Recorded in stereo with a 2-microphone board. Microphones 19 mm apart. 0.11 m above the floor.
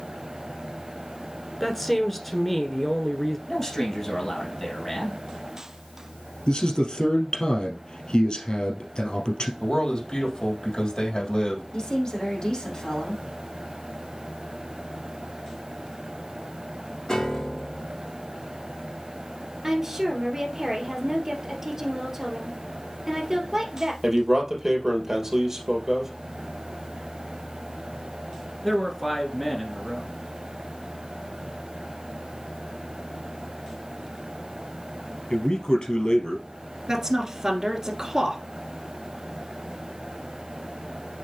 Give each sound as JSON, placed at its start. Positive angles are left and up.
{"t": 1.6, "sound": "a woman speaking", "side_deg": 10, "distance_m": 1.1}
{"t": 3.5, "sound": "a man speaking", "side_deg": 20, "distance_m": 3.5}
{"t": 6.5, "sound": "a man speaking", "side_deg": 55, "distance_m": 2.5}
{"t": 9.6, "sound": "a man speaking", "side_deg": 55, "distance_m": 4.0}
{"t": 11.7, "sound": "a woman speaking", "side_deg": 50, "distance_m": 4.0}
{"t": 17.1, "sound": "a piano", "side_deg": 45, "distance_m": 3.5}
{"t": 19.6, "sound": "a woman speaking", "side_deg": -20, "distance_m": 2.5}
{"t": 24.0, "sound": "a man speaking", "side_deg": -20, "distance_m": 2.5}
{"t": 28.6, "sound": "a man speaking", "side_deg": 5, "distance_m": 1.7}
{"t": 35.3, "sound": "a man speaking", "side_deg": 55, "distance_m": 3.0}
{"t": 36.9, "sound": "a woman speaking", "side_deg": -30, "distance_m": 1.7}